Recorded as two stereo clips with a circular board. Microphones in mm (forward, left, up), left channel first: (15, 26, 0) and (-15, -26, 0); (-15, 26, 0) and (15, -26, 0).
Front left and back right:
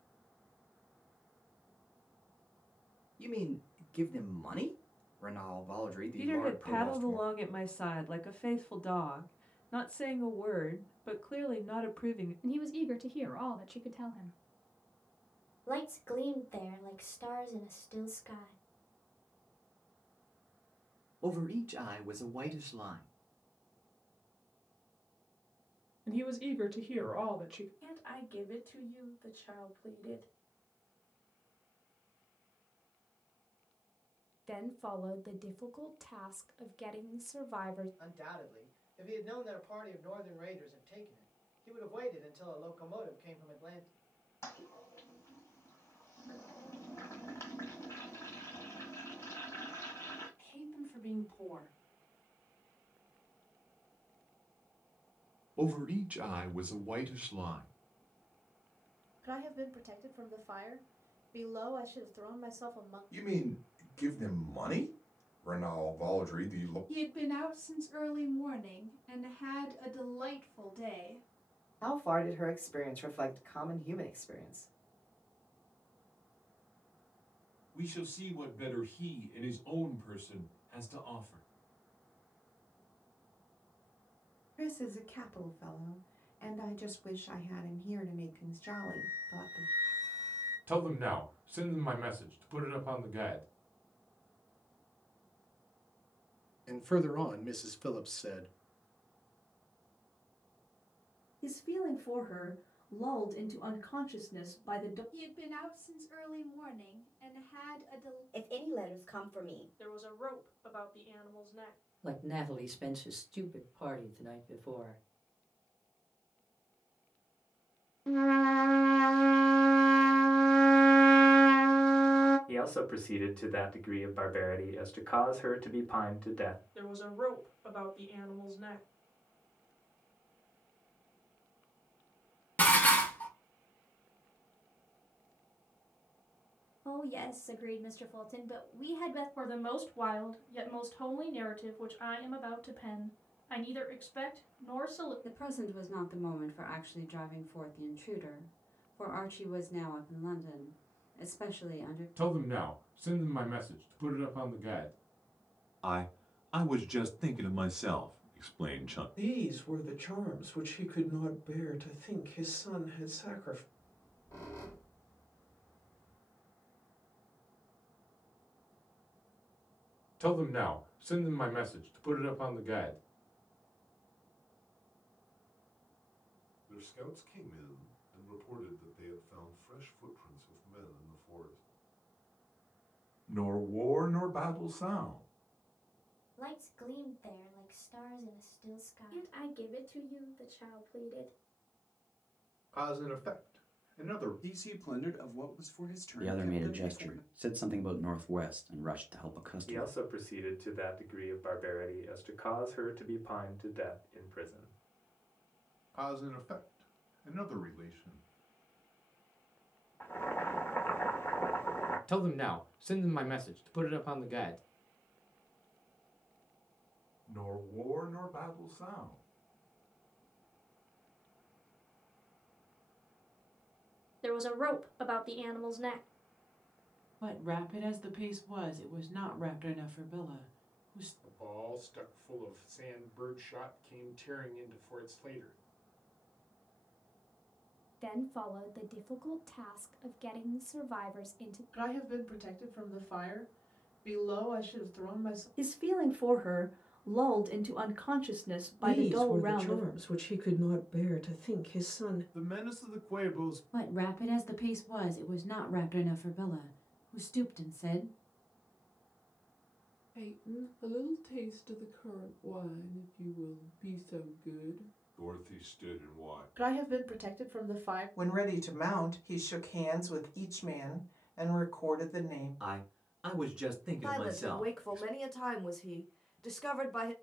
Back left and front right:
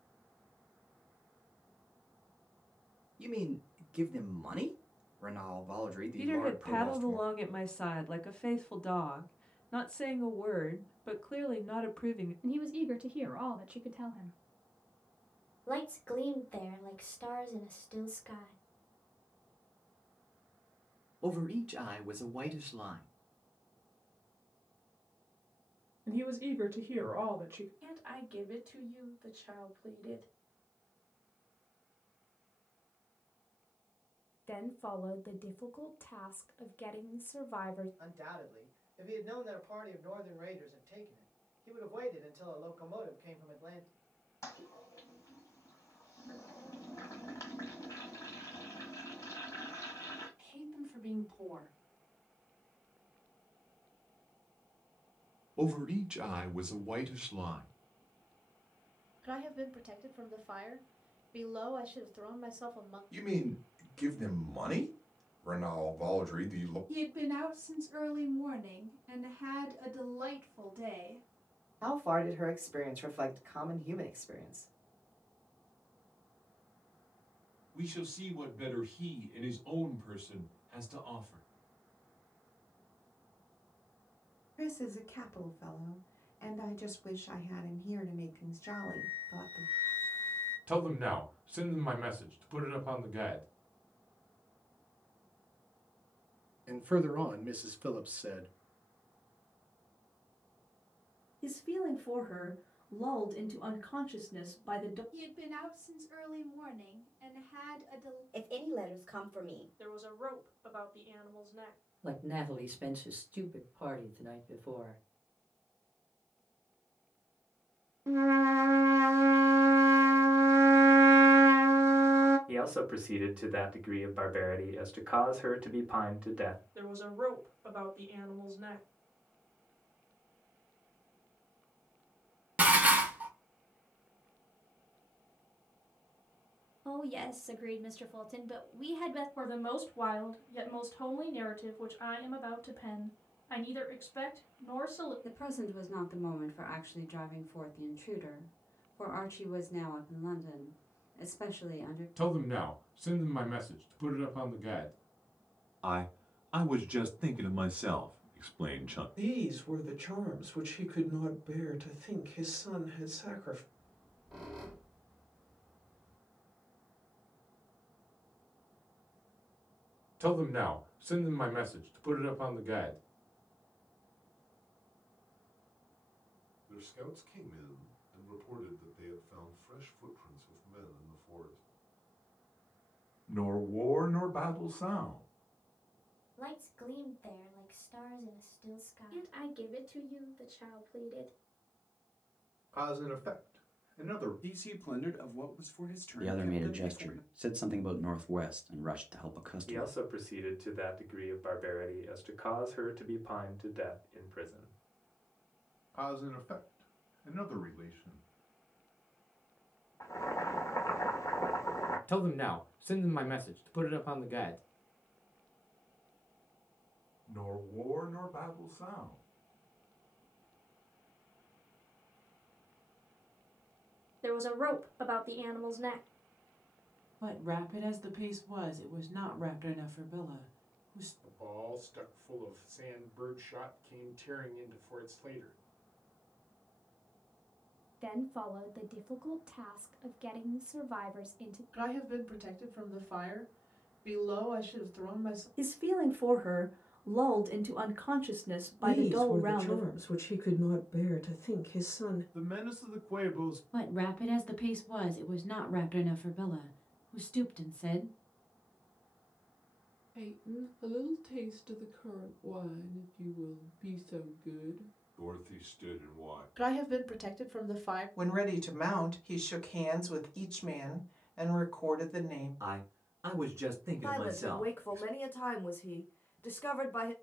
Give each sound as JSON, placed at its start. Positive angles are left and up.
{"t": 3.2, "sound": "a man speaking", "azimuth_deg": 0, "distance_m": 0.8}
{"t": 6.2, "sound": "a woman speaking", "azimuth_deg": 75, "distance_m": 0.5}
{"t": 12.4, "sound": "a woman speaking", "azimuth_deg": -30, "distance_m": 0.5}
{"t": 15.7, "sound": "a woman speaking", "azimuth_deg": 65, "distance_m": 1.2}
{"t": 21.2, "sound": "a man speaking", "azimuth_deg": -130, "distance_m": 0.6}
{"t": 26.1, "sound": "a woman speaking", "azimuth_deg": -30, "distance_m": 1.2}
{"t": 27.8, "sound": "a woman speaking", "azimuth_deg": 10, "distance_m": 2.0}
{"t": 34.5, "sound": "a woman speaking", "azimuth_deg": 155, "distance_m": 0.6}
{"t": 38.0, "sound": "a man speaking", "azimuth_deg": -20, "distance_m": 1.9}
{"t": 44.4, "sound": "a toilet flushing", "azimuth_deg": 95, "distance_m": 1.1}
{"t": 50.4, "sound": "a woman speaking", "azimuth_deg": 10, "distance_m": 2.0}
{"t": 55.6, "sound": "a man speaking", "azimuth_deg": -115, "distance_m": 0.7}
{"t": 59.2, "sound": "a woman speaking", "azimuth_deg": -125, "distance_m": 0.7}
{"t": 63.1, "sound": "a man speaking", "azimuth_deg": 30, "distance_m": 1.3}
{"t": 66.9, "sound": "a woman speaking", "azimuth_deg": -10, "distance_m": 0.9}
{"t": 71.8, "sound": "a man speaking", "azimuth_deg": 0, "distance_m": 1.7}
{"t": 77.7, "sound": "a man speaking", "azimuth_deg": 15, "distance_m": 1.7}
{"t": 84.6, "sound": "a woman speaking", "azimuth_deg": 100, "distance_m": 1.0}
{"t": 88.6, "sound": "a flute", "azimuth_deg": -20, "distance_m": 1.2}
{"t": 90.7, "sound": "a man speaking", "azimuth_deg": -105, "distance_m": 1.0}
{"t": 96.7, "sound": "a man speaking", "azimuth_deg": -15, "distance_m": 0.6}
{"t": 101.4, "sound": "a woman speaking", "azimuth_deg": 35, "distance_m": 1.0}
{"t": 105.1, "sound": "a woman speaking", "azimuth_deg": 0, "distance_m": 1.9}
{"t": 108.3, "sound": "a woman speaking", "azimuth_deg": 0, "distance_m": 2.0}
{"t": 109.8, "sound": "a woman speaking", "azimuth_deg": -10, "distance_m": 2.0}
{"t": 112.0, "sound": "a man speaking", "azimuth_deg": -45, "distance_m": 1.0}
{"t": 118.1, "sound": "a trumpet", "azimuth_deg": -20, "distance_m": 0.6}
{"t": 122.5, "sound": "a man speaking", "azimuth_deg": -5, "distance_m": 1.3}
{"t": 126.8, "sound": "a woman speaking", "azimuth_deg": -30, "distance_m": 2.0}
{"t": 132.6, "sound": "dishes clattering", "azimuth_deg": 0, "distance_m": 0.6}
{"t": 136.8, "sound": "a woman speaking", "azimuth_deg": 25, "distance_m": 1.0}
{"t": 139.4, "sound": "a woman speaking", "azimuth_deg": 110, "distance_m": 1.1}
{"t": 145.2, "sound": "a woman speaking", "azimuth_deg": 95, "distance_m": 0.9}
{"t": 152.2, "sound": "a man speaking", "azimuth_deg": -150, "distance_m": 1.3}
{"t": 155.8, "sound": "a man speaking", "azimuth_deg": -55, "distance_m": 0.6}
{"t": 159.2, "sound": "a woman speaking", "azimuth_deg": 0, "distance_m": 2.0}
{"t": 163.8, "sound": "a squeak", "azimuth_deg": 25, "distance_m": 1.4}
{"t": 170.2, "sound": "a man speaking", "azimuth_deg": -10, "distance_m": 1.6}
{"t": 176.7, "sound": "a man speaking", "azimuth_deg": 5, "distance_m": 2.0}
{"t": 183.3, "sound": "a man speaking", "azimuth_deg": 130, "distance_m": 1.0}
{"t": 186.4, "sound": "a woman speaking", "azimuth_deg": 75, "distance_m": 1.3}
{"t": 189.1, "sound": "a woman speaking", "azimuth_deg": 15, "distance_m": 2.0}
{"t": 192.7, "sound": "a man speaking", "azimuth_deg": -15, "distance_m": 1.8}
{"t": 194.4, "sound": "a man speaking", "azimuth_deg": 70, "distance_m": 0.8}
{"t": 196.2, "sound": "a man speaking", "azimuth_deg": -105, "distance_m": 0.5}
{"t": 199.7, "sound": "a man speaking", "azimuth_deg": 10, "distance_m": 1.4}
{"t": 205.9, "sound": "a man speaking", "azimuth_deg": 155, "distance_m": 0.9}
{"t": 210.0, "sound": "boiling", "azimuth_deg": 110, "distance_m": 0.5}
{"t": 212.1, "sound": "a man speaking", "azimuth_deg": 125, "distance_m": 0.6}
{"t": 217.3, "sound": "a man speaking", "azimuth_deg": 110, "distance_m": 1.3}
{"t": 224.2, "sound": "a woman speaking", "azimuth_deg": -45, "distance_m": 0.7}
{"t": 227.2, "sound": "a woman speaking", "azimuth_deg": -50, "distance_m": 1.0}
{"t": 231.2, "sound": "a man speaking", "azimuth_deg": -20, "distance_m": 2.0}
{"t": 238.0, "sound": "a woman speaking", "azimuth_deg": -20, "distance_m": 0.6}
{"t": 241.7, "sound": "a woman speaking", "azimuth_deg": -5, "distance_m": 1.7}
{"t": 245.6, "sound": "a woman speaking", "azimuth_deg": -70, "distance_m": 0.7}
{"t": 248.8, "sound": "a woman speaking", "azimuth_deg": 130, "distance_m": 0.6}
{"t": 252.3, "sound": "a man speaking", "azimuth_deg": -30, "distance_m": 0.7}
{"t": 253.7, "sound": "a woman speaking", "azimuth_deg": 60, "distance_m": 0.8}
{"t": 260.1, "sound": "a woman speaking", "azimuth_deg": 10, "distance_m": 0.9}
{"t": 265.2, "sound": "a man speaking", "azimuth_deg": -20, "distance_m": 1.7}
{"t": 266.6, "sound": "a woman speaking", "azimuth_deg": -150, "distance_m": 0.7}
{"t": 268.2, "sound": "a woman speaking", "azimuth_deg": 45, "distance_m": 1.1}
{"t": 272.6, "sound": "a man speaking", "azimuth_deg": -45, "distance_m": 1.5}
{"t": 274.0, "sound": "a woman speaking", "azimuth_deg": 140, "distance_m": 0.6}